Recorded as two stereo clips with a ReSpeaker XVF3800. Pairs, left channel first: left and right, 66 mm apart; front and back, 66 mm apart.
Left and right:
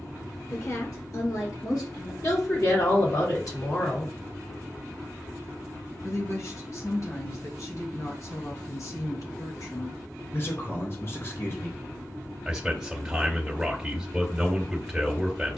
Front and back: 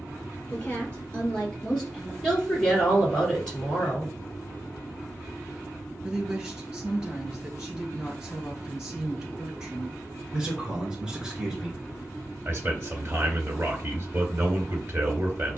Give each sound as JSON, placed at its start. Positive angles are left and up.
{"t": 0.5, "sound": "a woman speaking", "azimuth_deg": 55, "distance_m": 1.9}
{"t": 2.2, "sound": "a woman speaking", "azimuth_deg": 75, "distance_m": 2.5}
{"t": 6.0, "sound": "a woman speaking", "azimuth_deg": 100, "distance_m": 1.8}
{"t": 10.3, "sound": "a man speaking", "azimuth_deg": 110, "distance_m": 1.4}
{"t": 12.4, "sound": "a man speaking", "azimuth_deg": -165, "distance_m": 1.8}